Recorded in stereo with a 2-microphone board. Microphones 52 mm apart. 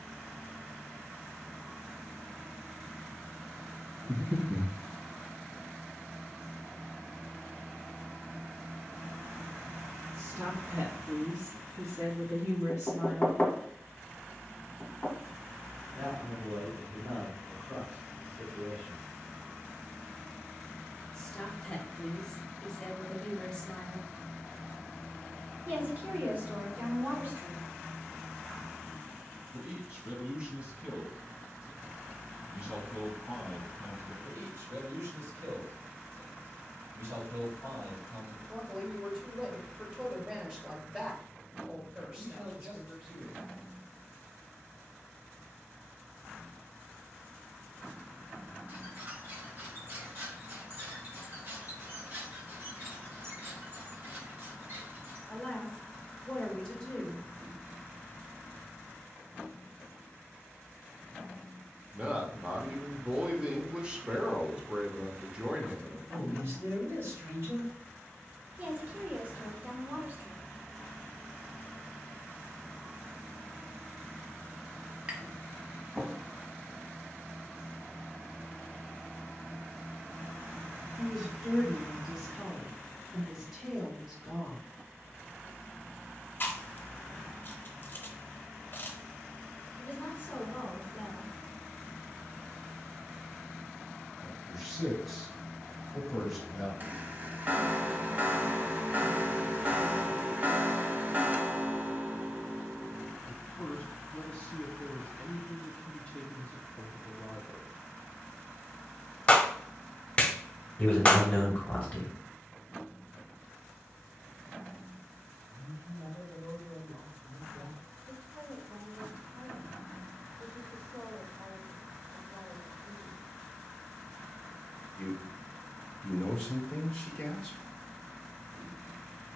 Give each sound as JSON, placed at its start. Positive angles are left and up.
{"t": 4.1, "sound": "breathing", "side_deg": -60, "distance_m": 1.9}
{"t": 10.1, "sound": "a woman speaking", "side_deg": -50, "distance_m": 2.0}
{"t": 12.7, "sound": "knocking", "side_deg": 30, "distance_m": 1.1}
{"t": 15.9, "sound": "a man speaking", "side_deg": -45, "distance_m": 2.0}
{"t": 21.1, "sound": "a woman speaking", "side_deg": 15, "distance_m": 1.3}
{"t": 25.7, "sound": "a woman speaking", "side_deg": -35, "distance_m": 1.5}
{"t": 29.5, "sound": "a man speaking", "side_deg": -25, "distance_m": 2.5}
{"t": 34.2, "sound": "a man speaking", "side_deg": -60, "distance_m": 2.0}
{"t": 38.5, "sound": "a woman speaking", "side_deg": -15, "distance_m": 1.6}
{"t": 42.1, "sound": "a man speaking", "side_deg": -35, "distance_m": 2.5}
{"t": 48.7, "sound": "a squeak", "side_deg": -40, "distance_m": 1.9}
{"t": 55.3, "sound": "a woman speaking", "side_deg": 15, "distance_m": 1.6}
{"t": 61.9, "sound": "a man speaking", "side_deg": -20, "distance_m": 0.8}
{"t": 66.1, "sound": "a man speaking", "side_deg": -60, "distance_m": 2.0}
{"t": 68.6, "sound": "a woman speaking", "side_deg": -35, "distance_m": 1.0}
{"t": 75.1, "sound": "tapping", "side_deg": -25, "distance_m": 1.0}
{"t": 81.0, "sound": "a woman speaking", "side_deg": -10, "distance_m": 1.3}
{"t": 86.4, "sound": "chewing", "side_deg": 40, "distance_m": 0.7}
{"t": 89.8, "sound": "a woman speaking", "side_deg": 35, "distance_m": 1.8}
{"t": 94.2, "sound": "a man speaking", "side_deg": 0, "distance_m": 1.8}
{"t": 96.8, "sound": "a chime", "side_deg": -35, "distance_m": 0.5}
{"t": 103.2, "sound": "a man speaking", "side_deg": 25, "distance_m": 1.3}
{"t": 109.3, "sound": "a clap", "side_deg": 25, "distance_m": 0.6}
{"t": 110.8, "sound": "a man speaking", "side_deg": 25, "distance_m": 1.9}
{"t": 115.5, "sound": "a man speaking", "side_deg": -50, "distance_m": 2.0}
{"t": 118.1, "sound": "a woman speaking", "side_deg": -60, "distance_m": 2.5}
{"t": 125.0, "sound": "a man speaking", "side_deg": 15, "distance_m": 1.0}